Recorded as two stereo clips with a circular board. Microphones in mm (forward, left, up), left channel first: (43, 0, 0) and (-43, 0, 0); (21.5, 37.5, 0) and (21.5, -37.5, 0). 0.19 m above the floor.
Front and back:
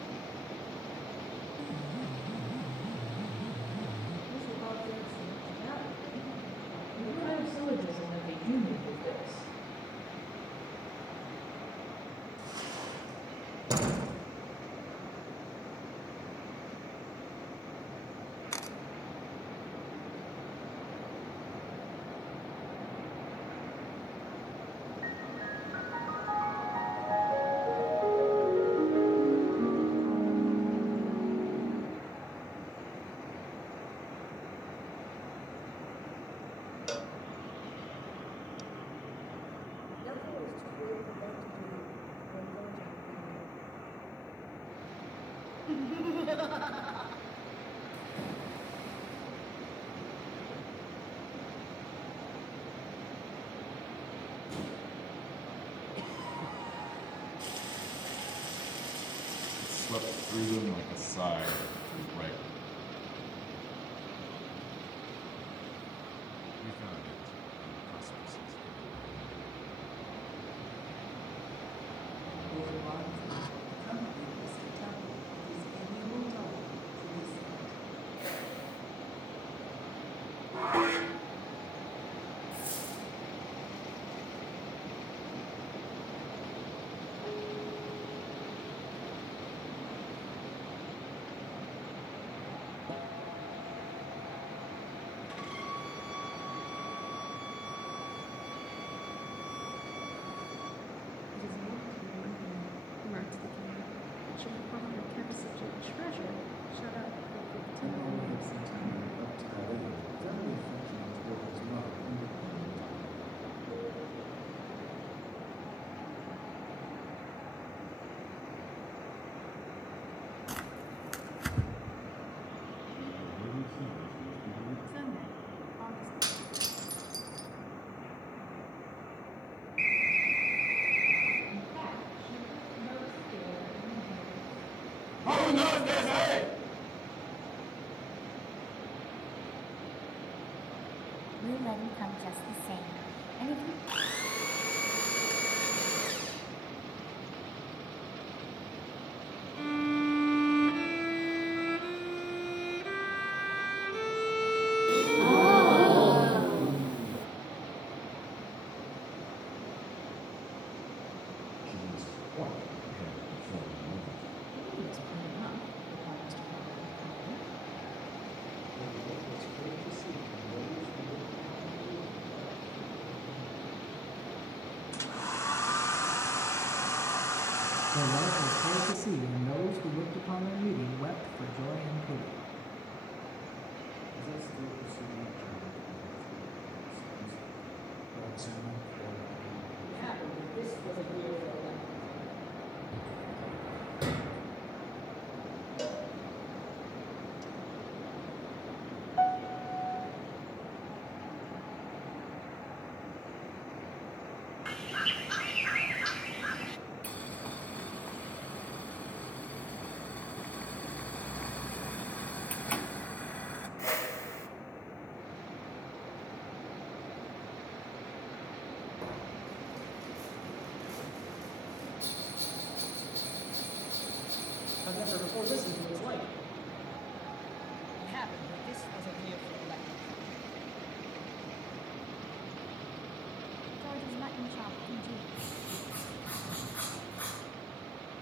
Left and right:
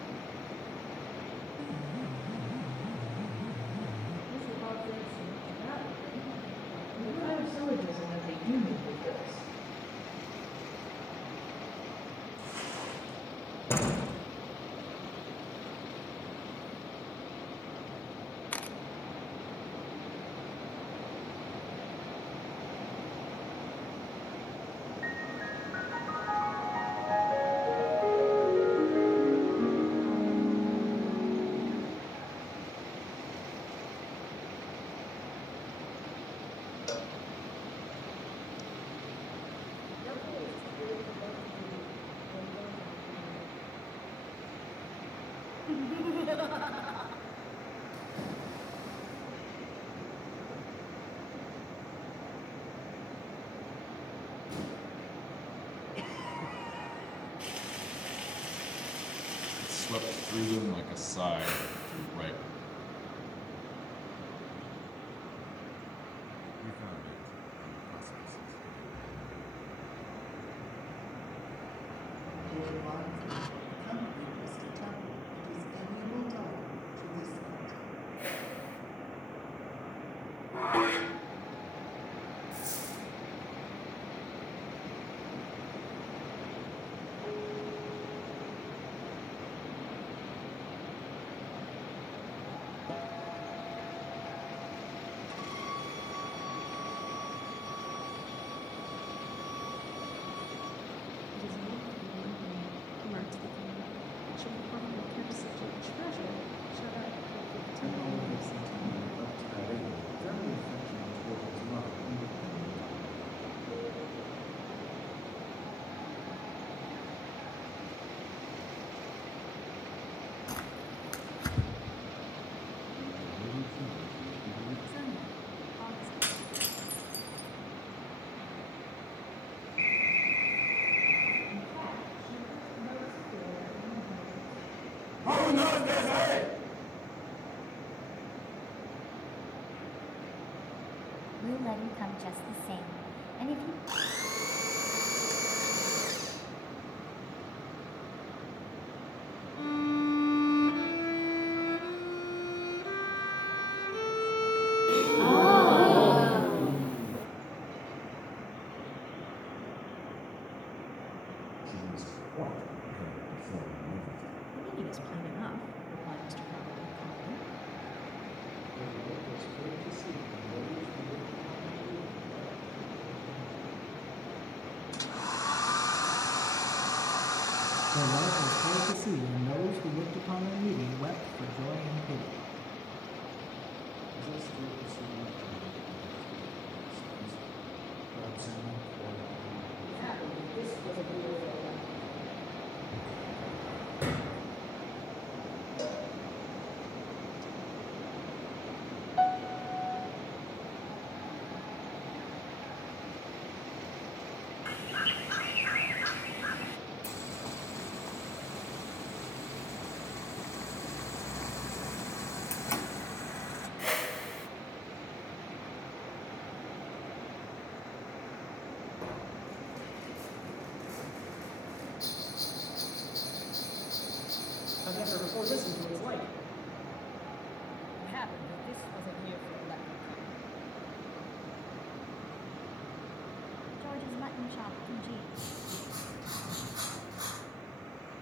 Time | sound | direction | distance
1.6 | a piano | 140° right | 0.9 m
4.3 | a woman speaking | 35° left | 4.5 m
7.0 | a woman speaking | 20° left | 6.5 m
12.4 | crumpling | 145° right | 8.5 m
13.7 | a door slam | 145° left | 5.5 m
18.5 | a camera shutter | 30° left | 0.5 m
25.0 | a piano | 155° right | 3.5 m
36.9 | a cowbell | 95° left | 0.5 m
40.0 | a woman speaking | 35° left | 10 m
45.7 | laughter | 115° right | 1.1 m
47.9 | a splash | 55° right | 6 m
54.5 | an explosion | 80° right | 7 m
56.0 | a cough | 170° left | 3.5 m
57.4 | frying | 165° right | 3 m
59.6 | a man speaking | 10° right | 1.8 m
61.4 | a whoosh | straight ahead | 0.8 m
66.6 | a man speaking | 85° right | 1.1 m
68.9 | a sliding door | 10° left | 1.0 m
72.5 | a woman speaking | 125° right | 5 m
78.2 | a whoosh | 25° left | 3 m
80.5 | dishes clattering | 135° left | 1.1 m
82.5 | a dropped coin | 110° right | 7 m
87.2 | a guitar | 5° left | 3 m
92.9 | a guitar | 170° left | 1.0 m
95.3 | a violin | 105° right | 2.5 m
101.3 | a woman speaking | 70° left | 2.5 m
107.8 | a man speaking | 170° left | 7 m
113.7 | a cowbell | 170° left | 8.5 m
120.5 | tearing paper | 90° left | 1.7 m
123.0 | a man speaking | 15° right | 2 m
124.9 | a woman speaking | 115° left | 1.8 m
126.2 | breaking glass | 150° right | 1.0 m
129.8 | an alarm | 85° left | 2.5 m
131.5 | a woman speaking | 100° right | 5 m
135.2 | a shout | 105° right | 1.6 m
141.4 | a woman speaking | 40° left | 1.2 m
143.9 | a blender | 65° right | 2.5 m
149.6 | a violin | 90° left | 2 m
154.9 | a gasp | 160° left | 1.2 m
161.7 | a man speaking | 105° right | 3 m
164.6 | a woman speaking | 175° left | 3.5 m
168.8 | a man speaking | 15° right | 6.5 m
174.9 | a hair dryer | 55° left | 0.6 m
177.9 | a man speaking | 40° right | 1.5 m
184.2 | a man speaking | 110° right | 4.5 m
188.1 | a man speaking | 30° right | 8 m
189.8 | a man speaking | 40° left | 5.5 m
192.9 | a cupboard door | 150° right | 3 m
195.8 | a cowbell | 90° left | 3.5 m
199.2 | a piano | 5° right | 0.8 m
204.7 | a bird | 75° left | 0.9 m
207.0 | boiling | 65° left | 0.9 m
213.8 | a whoosh | 5° left | 1.5 m
219.0 | tearing paper | 130° right | 9.5 m
222.0 | a bell | 120° left | 1.2 m
224.8 | a man speaking | 30° left | 9 m
228.0 | a man speaking | 75° left | 1.0 m
233.8 | a woman speaking | 135° left | 1.2 m
235.3 | writing | 70° right | 10 m